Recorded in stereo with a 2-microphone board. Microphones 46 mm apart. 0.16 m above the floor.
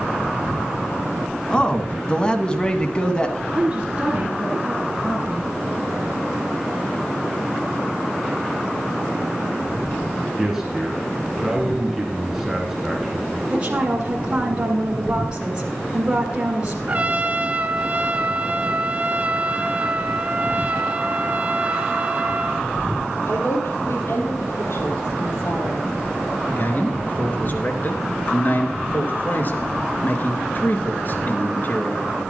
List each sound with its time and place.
1.5 s a man speaking: 20° left (ahead or behind), 1.1 m
3.5 s a woman speaking: 25° right (ahead or behind), 1.7 m
10.4 s a man speaking: 10° right (ahead or behind), 2 m
13.5 s a woman speaking: 25° right (ahead or behind), 1.6 m
16.9 s a trumpet: 30° right (ahead or behind), 0.6 m
23.3 s a woman speaking: 65° left (ahead or behind), 5 m
26.5 s a man speaking: 45° left (ahead or behind), 2.5 m